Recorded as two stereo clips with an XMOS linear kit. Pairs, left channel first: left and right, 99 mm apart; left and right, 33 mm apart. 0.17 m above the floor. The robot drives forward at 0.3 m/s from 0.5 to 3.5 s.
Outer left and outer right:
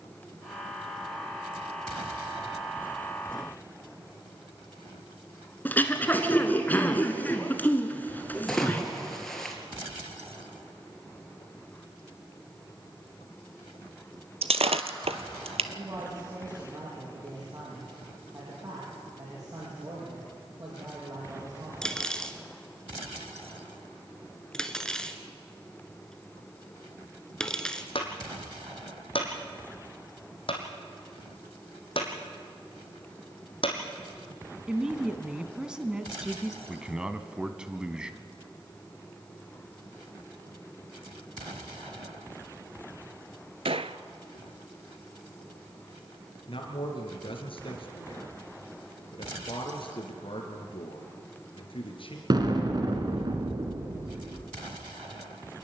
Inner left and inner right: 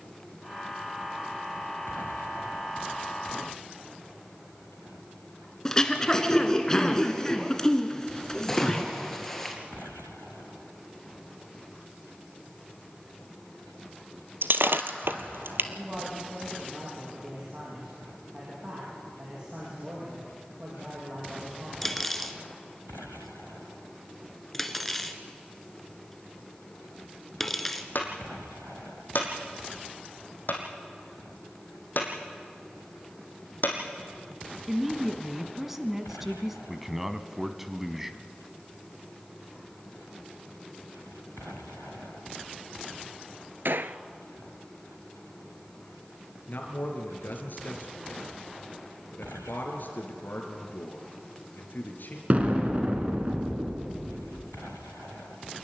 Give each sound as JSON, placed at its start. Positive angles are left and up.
{"t": 5.7, "sound": "throat clearing", "side_deg": 20, "distance_m": 1.5}
{"t": 8.5, "sound": "a splash", "side_deg": 5, "distance_m": 3.0}
{"t": 14.4, "sound": "breaking glass", "side_deg": -80, "distance_m": 1.0}
{"t": 15.8, "sound": "a man speaking", "side_deg": -35, "distance_m": 7.0}
{"t": 21.8, "sound": "cutlery clinking", "side_deg": 5, "distance_m": 1.5}
{"t": 27.9, "sound": "a clunk", "side_deg": 60, "distance_m": 3.0}
{"t": 34.7, "sound": "a woman speaking", "side_deg": -10, "distance_m": 1.4}
{"t": 36.7, "sound": "a man speaking", "side_deg": -10, "distance_m": 1.0}
{"t": 43.6, "sound": "a gunshot", "side_deg": -70, "distance_m": 0.6}
{"t": 46.5, "sound": "a man speaking", "side_deg": 60, "distance_m": 3.5}
{"t": 52.3, "sound": "an explosion", "side_deg": -45, "distance_m": 2.5}